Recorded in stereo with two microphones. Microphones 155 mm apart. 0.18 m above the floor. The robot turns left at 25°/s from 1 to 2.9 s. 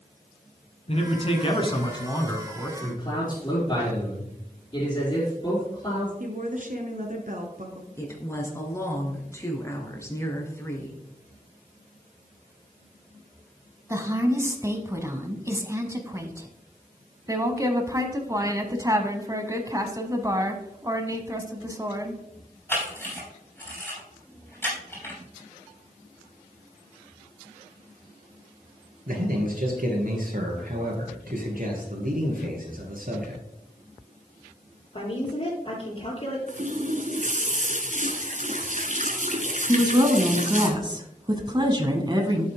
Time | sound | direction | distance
0.9 | a man speaking | 60° left | 1.7 m
2.8 | a man speaking | 25° left (ahead or behind) | 4.5 m
6.2 | a woman speaking | 60° right (ahead or behind) | 1.9 m
8.0 | a woman speaking | 20° left (ahead or behind) | 2 m
13.9 | a woman speaking | 20° right (ahead or behind) | 1.1 m
17.3 | a woman speaking | 20° right (ahead or behind) | 1.0 m
22.7 | a camera shutter | 15° left (ahead or behind) | 5.5 m
29.1 | a man speaking | 65° right (ahead or behind) | 3 m
35.0 | a woman speaking | 40° left (ahead or behind) | 4 m
36.5 | a running tap | 55° right (ahead or behind) | 1.2 m
39.7 | a woman speaking | 30° right (ahead or behind) | 1.4 m